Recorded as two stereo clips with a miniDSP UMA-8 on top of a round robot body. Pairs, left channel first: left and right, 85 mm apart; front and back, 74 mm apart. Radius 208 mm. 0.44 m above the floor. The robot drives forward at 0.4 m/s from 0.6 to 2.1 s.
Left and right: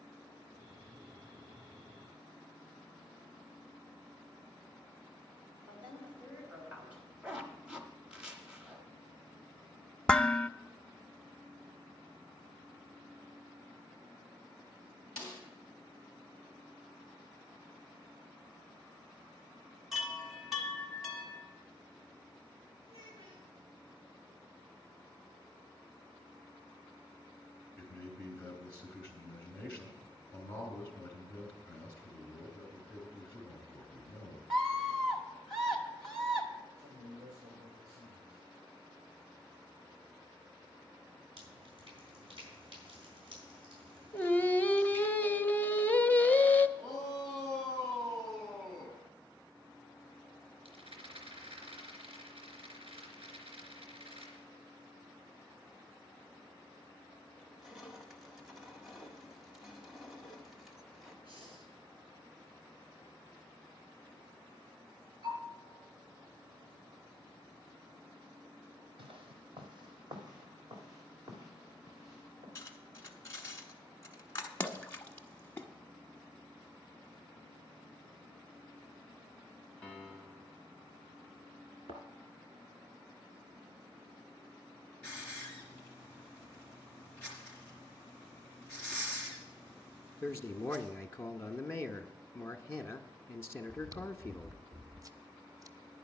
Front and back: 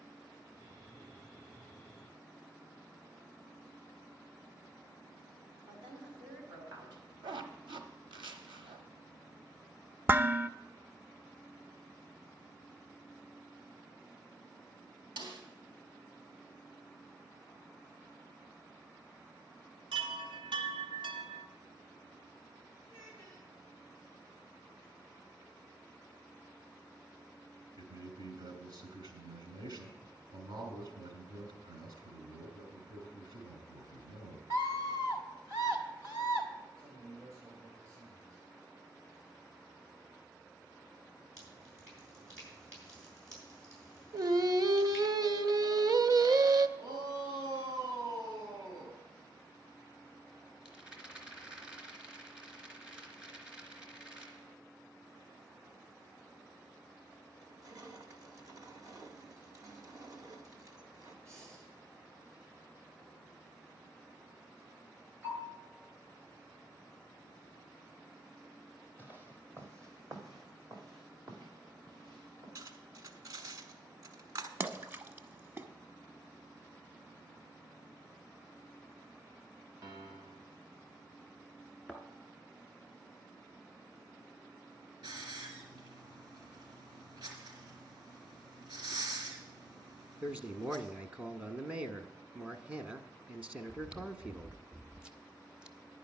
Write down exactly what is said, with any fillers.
Sufficient imagination, a novelist might invent a past for the world that would fit with the unfortunate memory. Thursday morning, I called on the mayor, Mark Hanna, and Senator Garfield.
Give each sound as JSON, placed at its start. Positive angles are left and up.
{"t": 5.7, "sound": "a woman speaking", "azimuth_deg": -165, "distance_m": 4.5}
{"t": 7.2, "sound": "a zipper", "azimuth_deg": -170, "distance_m": 1.0}
{"t": 10.1, "sound": "dishes clattering", "azimuth_deg": 160, "distance_m": 0.7}
{"t": 15.2, "sound": "a snare drum", "azimuth_deg": 165, "distance_m": 3.5}
{"t": 19.9, "sound": "a chime", "azimuth_deg": 180, "distance_m": 1.0}
{"t": 22.9, "sound": "a child speaking", "azimuth_deg": -140, "distance_m": 6.0}
{"t": 27.8, "sound": "a man speaking", "azimuth_deg": 165, "distance_m": 3.5}
{"t": 34.5, "sound": "a scream", "azimuth_deg": 175, "distance_m": 2.0}
{"t": 36.8, "sound": "a man speaking", "azimuth_deg": -140, "distance_m": 3.5}
{"t": 41.4, "sound": "dripping", "azimuth_deg": -120, "distance_m": 6.5}
{"t": 44.1, "sound": "singing", "azimuth_deg": 160, "distance_m": 0.8}
{"t": 46.8, "sound": "a shout", "azimuth_deg": 180, "distance_m": 3.5}
{"t": 50.6, "sound": "a rattle", "azimuth_deg": -105, "distance_m": 2.5}
{"t": 57.3, "sound": "crushing", "azimuth_deg": -175, "distance_m": 1.8}
{"t": 61.2, "sound": "breathing", "azimuth_deg": -125, "distance_m": 4.0}
{"t": 65.2, "sound": "a bell", "azimuth_deg": -115, "distance_m": 7.5}
{"t": 69.0, "sound": "footsteps", "azimuth_deg": -115, "distance_m": 1.3}
{"t": 72.5, "sound": "cutlery clinking", "azimuth_deg": 150, "distance_m": 1.4}
{"t": 74.6, "sound": "a splash", "azimuth_deg": 145, "distance_m": 1.3}
{"t": 79.8, "sound": "a piano", "azimuth_deg": 160, "distance_m": 1.4}
{"t": 81.9, "sound": "a thud", "azimuth_deg": -100, "distance_m": 1.4}
{"t": 85.0, "sound": "a hiss", "azimuth_deg": 160, "distance_m": 3.0}
{"t": 90.2, "sound": "a man speaking", "azimuth_deg": 130, "distance_m": 1.1}
{"t": 93.7, "sound": "chewing", "azimuth_deg": -105, "distance_m": 1.1}